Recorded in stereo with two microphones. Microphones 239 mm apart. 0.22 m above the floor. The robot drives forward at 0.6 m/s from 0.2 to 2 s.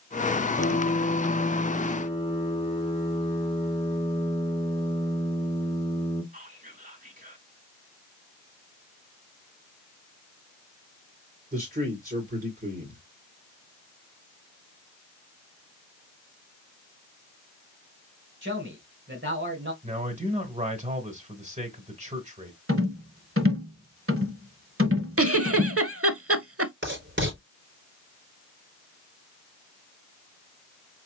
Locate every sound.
0.6 s a piano: 40° left (ahead or behind), 0.6 m; by 6.2 s 20° left (ahead or behind), 1.0 m
6.3 s whispering: 35° right (ahead or behind), 3 m
11.5 s a man speaking: 40° right (ahead or behind), 3 m
18.4 s a man speaking: 55° right (ahead or behind), 2.5 m
19.8 s a man speaking: 30° right (ahead or behind), 1.6 m
22.7 s a rattle: 65° right (ahead or behind), 1.3 m
25.2 s a giggle: 70° right (ahead or behind), 0.7 m
26.8 s writing: 55° right (ahead or behind), 4 m